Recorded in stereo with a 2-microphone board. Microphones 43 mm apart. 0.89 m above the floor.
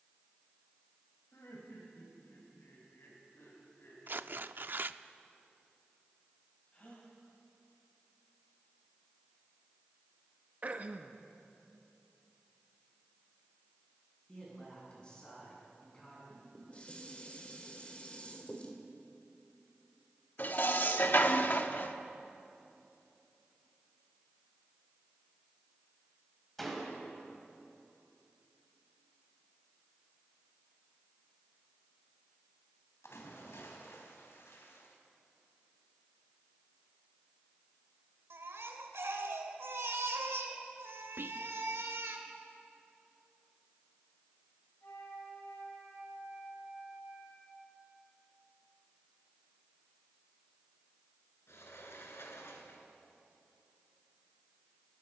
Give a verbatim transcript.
He had laughed and sighed and caught me.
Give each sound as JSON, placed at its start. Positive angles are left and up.
{"t": 1.3, "sound": "laughter", "side_deg": 85, "distance_m": 5.0}
{"t": 4.1, "sound": "tearing paper", "side_deg": -50, "distance_m": 0.5}
{"t": 6.7, "sound": "a gasp", "side_deg": 35, "distance_m": 7.5}
{"t": 10.6, "sound": "throat clearing", "side_deg": -40, "distance_m": 1.1}
{"t": 14.3, "sound": "a man speaking", "side_deg": 25, "distance_m": 8.0}
{"t": 16.3, "sound": "dishes clattering", "side_deg": 25, "distance_m": 2.5}
{"t": 20.4, "sound": "dishes clattering", "side_deg": 50, "distance_m": 1.1}
{"t": 26.6, "sound": "a door slam", "side_deg": 5, "distance_m": 4.5}
{"t": 33.0, "sound": "a splash", "side_deg": 80, "distance_m": 3.5}
{"t": 38.3, "sound": "a baby crying", "side_deg": -75, "distance_m": 2.0}
{"t": 41.2, "sound": "whispering", "side_deg": -65, "distance_m": 1.1}
{"t": 44.8, "sound": "a flute", "side_deg": 65, "distance_m": 5.5}
{"t": 51.5, "sound": "a sliding door", "side_deg": 75, "distance_m": 2.5}